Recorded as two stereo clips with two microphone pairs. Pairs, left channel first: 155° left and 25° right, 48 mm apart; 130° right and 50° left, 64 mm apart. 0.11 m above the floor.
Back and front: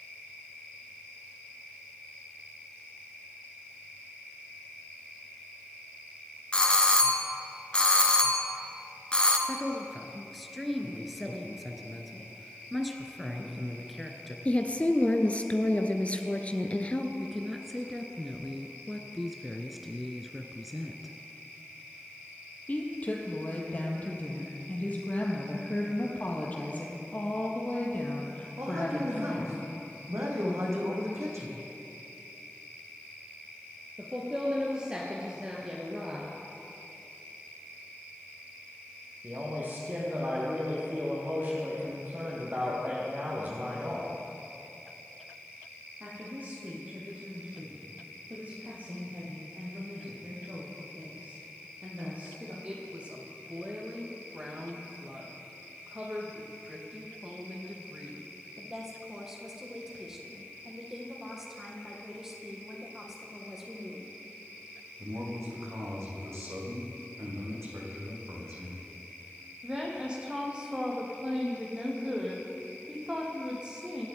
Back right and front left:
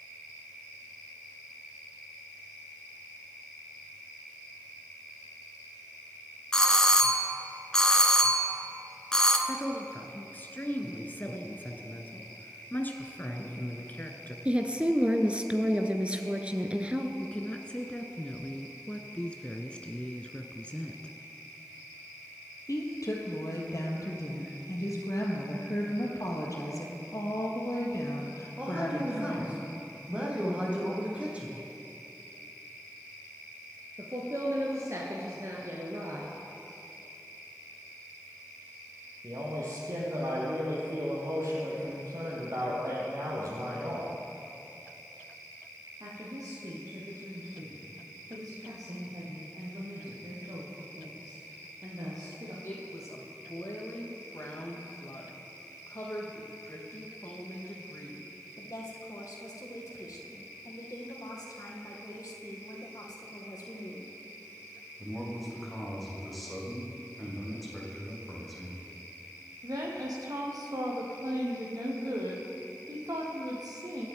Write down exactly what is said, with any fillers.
Gretel felt extremely silly and sentimental, much preferring him in the character. He had soon learned the story of their misfortune and how we cannot say definitely what these various deities represent. He took Lloyd down to dinner, and his grandmother heard him apologizing all the way down oh, for having the house. Maggie will hide you over the kitchen. The fulfillment of the second has not yet arrived. The only skin that I really feel emotionally concerned about right now is my own. After his speech of his retreat, it was passing heavy and religious their total face, and thus it was a boiling brown flood, covered with drifting foam and debris. The best course was to wait patiently, and regain the lost time by greater speed when the obstacle was removed. And what was the cause of this sudden and unexpected uprising? Then, as Tom saw the plane did no good, he thought he would sink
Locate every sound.
6.5 s a doorbell: 170° left, 1.5 m
9.5 s a woman speaking: 115° right, 1.6 m
14.4 s a woman speaking: 110° left, 1.3 m
17.2 s a woman speaking: 115° right, 1.1 m
22.7 s a woman speaking: 150° right, 3.5 m
28.6 s a man speaking: 20° right, 5 m
34.0 s a woman speaking: 40° left, 2 m
39.2 s a man speaking: 20° left, 4 m
46.0 s a woman speaking: 30° left, 4 m
52.6 s a woman speaking: 85° right, 4 m
58.6 s a woman speaking: 105° right, 3.5 m
65.0 s a man speaking: 40° right, 5.5 m
69.6 s a woman speaking: 45° left, 4 m